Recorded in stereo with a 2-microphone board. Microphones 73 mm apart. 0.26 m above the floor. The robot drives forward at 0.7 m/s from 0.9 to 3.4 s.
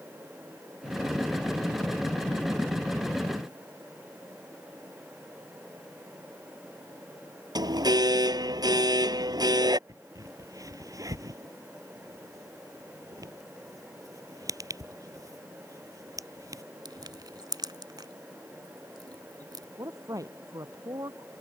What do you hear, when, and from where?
7.5 s an alarm: 65° right (ahead or behind)
9.9 s a crack: 50° right (ahead or behind)
16.9 s crushing: 70° right (ahead or behind)
19.8 s a woman speaking: 50° right (ahead or behind)